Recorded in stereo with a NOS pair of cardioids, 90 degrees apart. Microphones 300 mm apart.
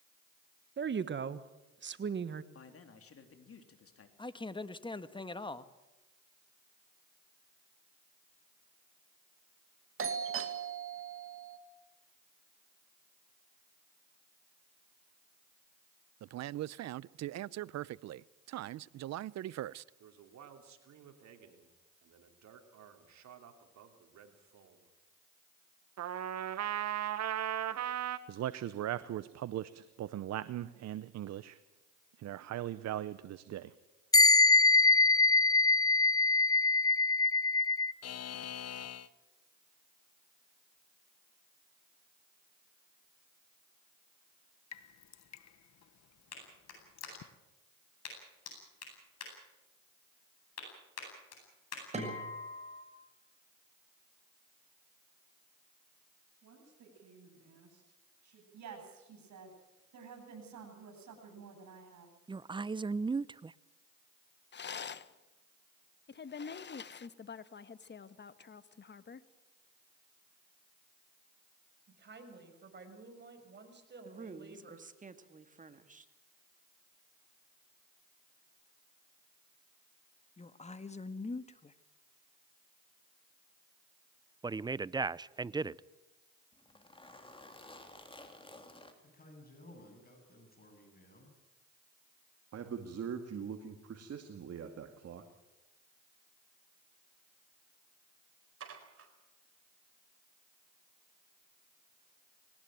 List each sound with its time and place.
0.8 s a woman speaking: 40° right, 1.4 m
2.5 s a man speaking: 50° left, 3 m
4.2 s a man speaking: 15° left, 1.4 m
10.0 s a doorbell: 45° right, 2.5 m
16.2 s a man speaking: 60° right, 0.6 m
20.0 s a man speaking: 65° right, 3.5 m
26.0 s a trumpet: 65° right, 1.2 m
28.3 s a man speaking: 65° right, 0.9 m
34.1 s a bell: 15° left, 0.7 m
38.0 s a buzzer: 55° left, 0.9 m
44.7 s dripping: 65° left, 1.2 m
46.3 s a clap: 55° left, 10 m
51.9 s a guitar: 25° right, 7 m
56.4 s a woman speaking: 55° right, 10 m
58.5 s a woman speaking: 70° right, 9 m
62.3 s a woman speaking: 15° right, 0.6 m
64.5 s a rattle: 35° left, 0.9 m
66.1 s a woman speaking: 35° left, 1.4 m
71.9 s a woman speaking: 35° right, 5.5 m
74.0 s a woman speaking: 25° right, 2 m
80.4 s a woman speaking: 20° left, 1.7 m
84.4 s a man speaking: 15° right, 0.5 m
86.5 s a zipper: 15° left, 3 m
89.0 s a man speaking: 30° left, 8.5 m
92.5 s a man speaking: 55° right, 2 m
98.6 s dishes clattering: 50° right, 4.5 m